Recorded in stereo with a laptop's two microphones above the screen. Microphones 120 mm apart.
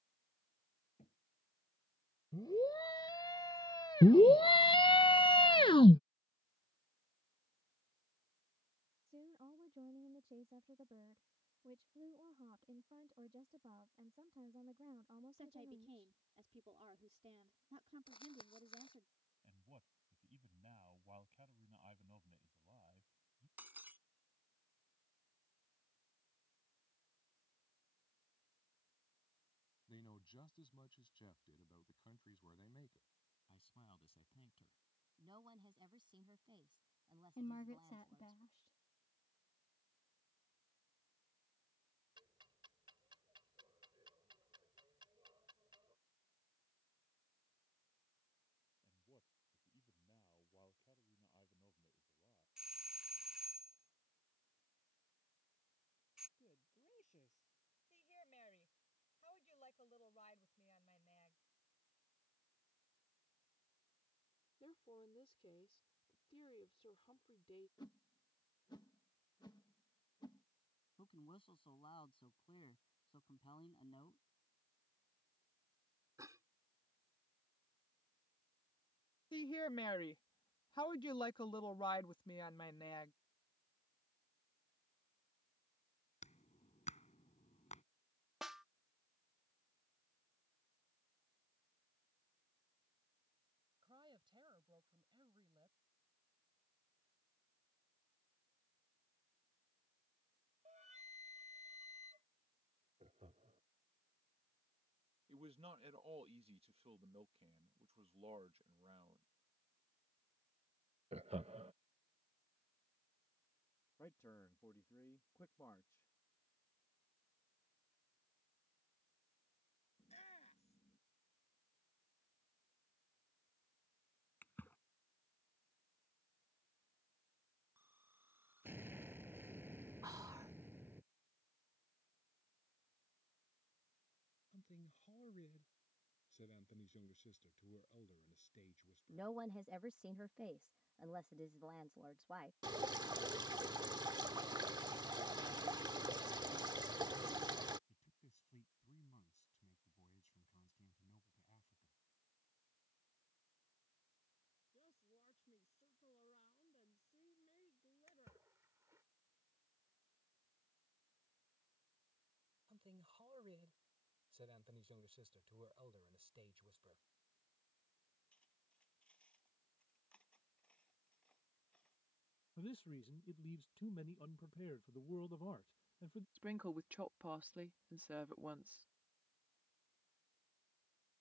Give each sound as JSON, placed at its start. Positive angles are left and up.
{"t": 1.0, "sound": "a thud", "side_deg": 85}
{"t": 2.3, "sound": "a scream", "side_deg": 35}
{"t": 4.0, "sound": "a scream", "side_deg": 45}
{"t": 9.1, "sound": "a woman speaking", "side_deg": -50}
{"t": 15.3, "sound": "a woman speaking", "side_deg": -60}
{"t": 18.1, "sound": "crumpling", "side_deg": 45}
{"t": 19.4, "sound": "a man speaking", "side_deg": -70}
{"t": 23.6, "sound": "breaking glass", "side_deg": -15}
{"t": 29.9, "sound": "a man speaking", "side_deg": 40}
{"t": 33.5, "sound": "a man speaking", "side_deg": 55}
{"t": 35.2, "sound": "a woman speaking", "side_deg": -40}
{"t": 37.4, "sound": "a woman speaking", "side_deg": 60}
{"t": 42.2, "sound": "ticking", "side_deg": -45}
{"t": 48.8, "sound": "a man speaking", "side_deg": 35}
{"t": 52.6, "sound": "a doorbell", "side_deg": -5}
{"t": 56.4, "sound": "a man speaking", "side_deg": 85}
{"t": 57.9, "sound": "a woman speaking", "side_deg": 75}
{"t": 64.6, "sound": "a woman speaking", "side_deg": 55}
{"t": 67.8, "sound": "a whoosh", "side_deg": 35}
{"t": 71.0, "sound": "a man speaking", "side_deg": 45}
{"t": 76.2, "sound": "a cough", "side_deg": -30}
{"t": 79.3, "sound": "a woman speaking", "side_deg": 40}
{"t": 86.2, "sound": "a clap", "side_deg": 70}
{"t": 88.4, "sound": "a snare drum", "side_deg": -5}
{"t": 93.8, "sound": "a woman speaking", "side_deg": -40}
{"t": 100.7, "sound": "a flute", "side_deg": -80}
{"t": 103.0, "sound": "laughter", "side_deg": -75}
{"t": 105.3, "sound": "a man speaking", "side_deg": -55}
{"t": 111.1, "sound": "laughter", "side_deg": -60}
{"t": 114.0, "sound": "a man speaking", "side_deg": 25}
{"t": 120.0, "sound": "a shout", "side_deg": 65}
{"t": 124.4, "sound": "a splash", "side_deg": 15}
{"t": 127.8, "sound": "an explosion", "side_deg": -20}
{"t": 130.0, "sound": "whispering", "side_deg": -30}
{"t": 134.5, "sound": "a man speaking", "side_deg": 70}
{"t": 139.1, "sound": "a woman speaking", "side_deg": -10}
{"t": 142.6, "sound": "dripping", "side_deg": -35}
{"t": 147.9, "sound": "a man speaking", "side_deg": 75}
{"t": 154.7, "sound": "a woman speaking", "side_deg": 70}
{"t": 158.1, "sound": "a splash", "side_deg": -25}
{"t": 162.7, "sound": "a man speaking", "side_deg": -50}
{"t": 168.3, "sound": "cutlery clinking", "side_deg": 10}
{"t": 172.6, "sound": "a man speaking", "side_deg": 50}
{"t": 176.3, "sound": "a woman speaking", "side_deg": -15}